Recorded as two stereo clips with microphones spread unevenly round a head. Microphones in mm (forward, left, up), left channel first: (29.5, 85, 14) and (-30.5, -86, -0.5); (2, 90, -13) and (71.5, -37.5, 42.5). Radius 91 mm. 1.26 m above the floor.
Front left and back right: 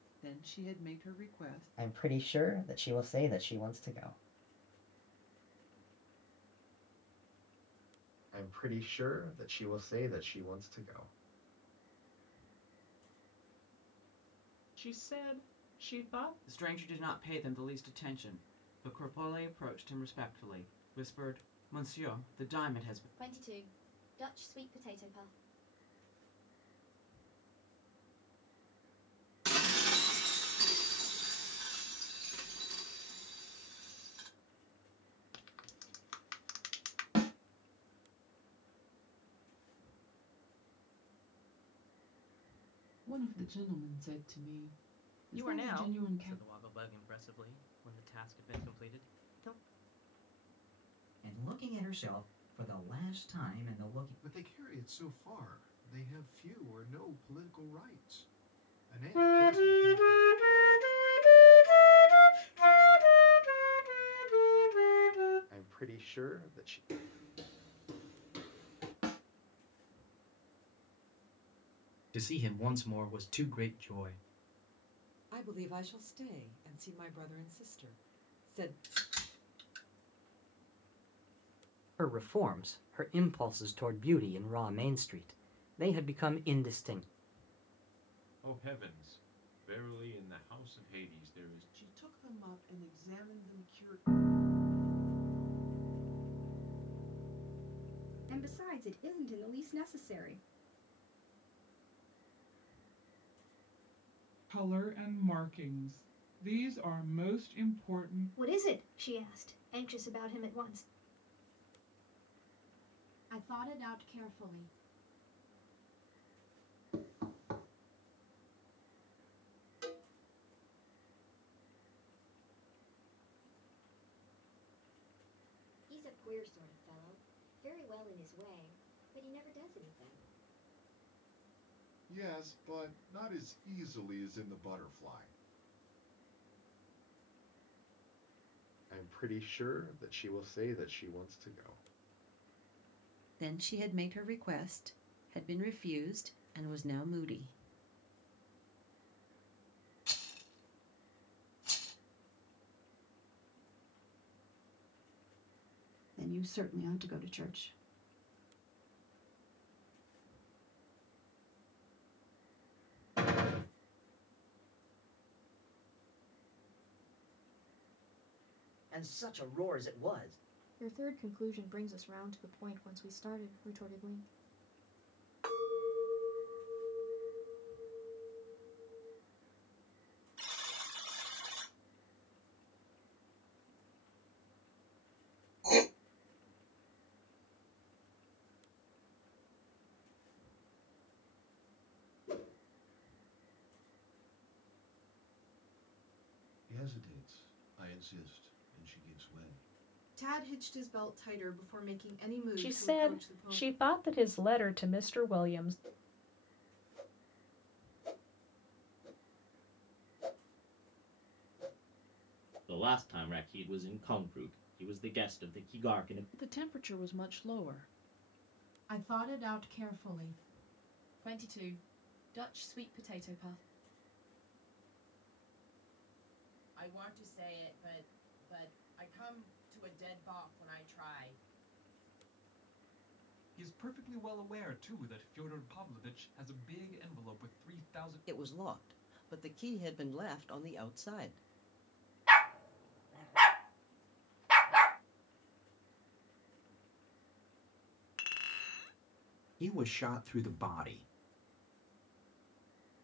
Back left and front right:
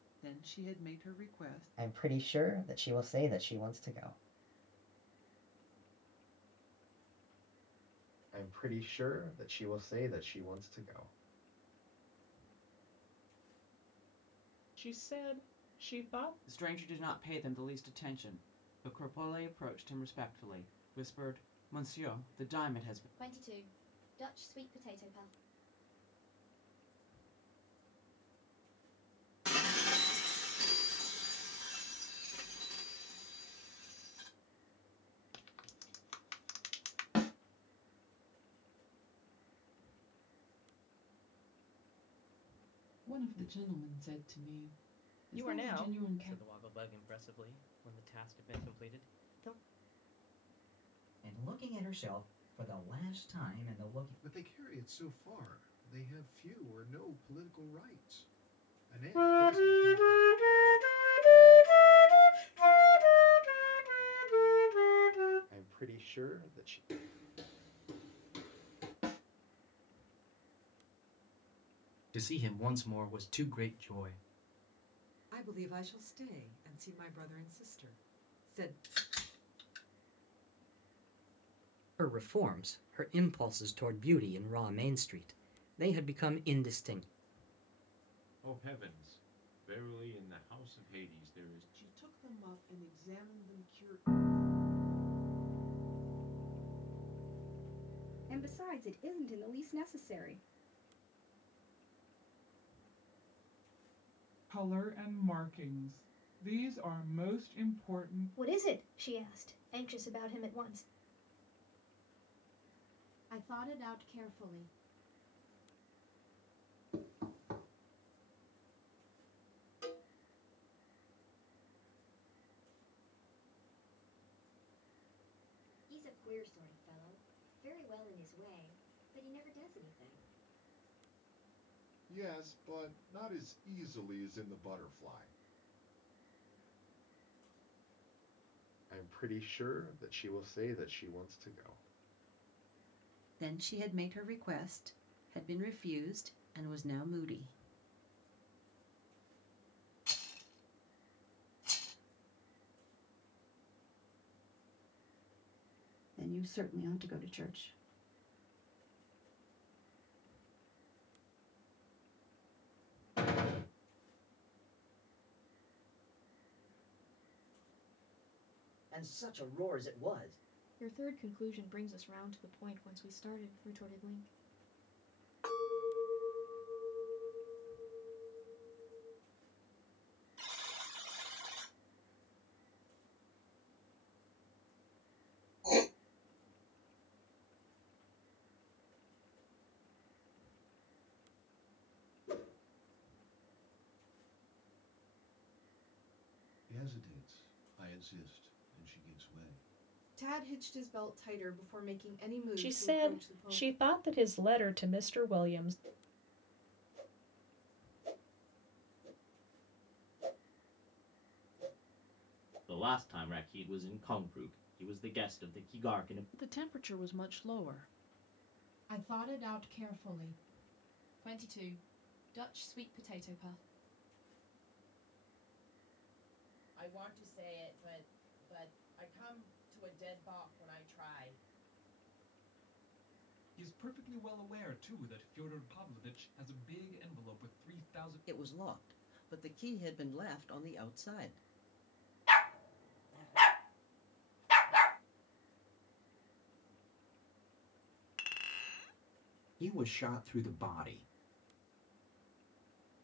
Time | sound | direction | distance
0.2 | a woman speaking | 115° left | 0.6 m
1.8 | a man speaking | 5° right | 0.6 m
8.3 | a man speaking | 120° right | 1.6 m
14.8 | a woman speaking | 80° left | 0.7 m
16.5 | a woman speaking | 70° left | 0.8 m
23.2 | a woman speaking | 170° left | 1.4 m
29.4 | dishes clattering | 140° right | 1.1 m
35.3 | a crack | 90° left | 0.6 m
37.1 | a snare drum | 110° right | 1.1 m
43.1 | a woman speaking | straight behind | 1.8 m
45.4 | a man speaking | 80° left | 0.7 m
48.5 | a thud | 175° right | 1.8 m
51.2 | a man speaking | 125° right | 1.9 m
54.2 | a man speaking | 165° left | 1.7 m
59.1 | a flute | 115° left | 0.7 m
65.5 | a man speaking | 30° right | 0.5 m
66.9 | footsteps | 115° right | 1.4 m
69.0 | a snare drum | 120° right | 1.0 m
72.1 | a man speaking | 120° left | 0.9 m
75.3 | a woman speaking | 60° right | 0.7 m
78.8 | a crack | 170° right | 1.8 m
82.0 | a man speaking | 30° right | 0.5 m
88.4 | a man speaking | 90° right | 1.1 m
91.7 | a woman speaking | 125° right | 1.3 m
94.1 | a piano | 20° left | 1.1 m
98.3 | a woman speaking | 145° right | 1.4 m
104.5 | a woman speaking | 145° right | 1.0 m
108.4 | a woman speaking | 85° left | 0.9 m
113.3 | a woman speaking | 140° right | 1.4 m
116.9 | knocking | 70° right | 0.5 m
119.8 | a cowbell | 115° right | 1.5 m
125.9 | a woman speaking | 175° right | 1.5 m
132.1 | a man speaking | 120° right | 1.2 m
138.9 | a man speaking | 120° left | 0.8 m
143.4 | a woman speaking | 95° right | 0.6 m
150.1 | a rattle | 25° left | 1.1 m
156.2 | a woman speaking | 150° right | 1.7 m
163.2 | a gunshot | straight behind | 1.3 m
168.9 | a man speaking | 130° right | 1.6 m
170.8 | a woman speaking | 175° left | 0.7 m
175.4 | a clink | 145° right | 1.6 m
180.4 | a buzzer | 95° right | 1.3 m
185.6 | writing | 135° right | 1.3 m
192.3 | a whoosh | 115° left | 0.7 m
196.7 | a man speaking | 100° right | 1.3 m
200.2 | a woman speaking | 125° right | 1.6 m
202.6 | a woman speaking | 15° right | 0.6 m
205.8 | a whoosh | 15° right | 0.6 m
212.7 | a man speaking | 150° right | 1.1 m
216.3 | a woman speaking | 110° left | 0.5 m
218.9 | a woman speaking | 125° right | 2 m
221.2 | a woman speaking | 175° left | 1.9 m
226.8 | a woman speaking | 130° right | 1.9 m
233.6 | a man speaking | 160° left | 1.5 m
238.3 | a woman speaking | 160° left | 0.6 m
242.3 | a dog barking | 165° left | 0.7 m
248.2 | a clink | 75° left | 0.5 m
249.6 | a man speaking | 160° left | 0.8 m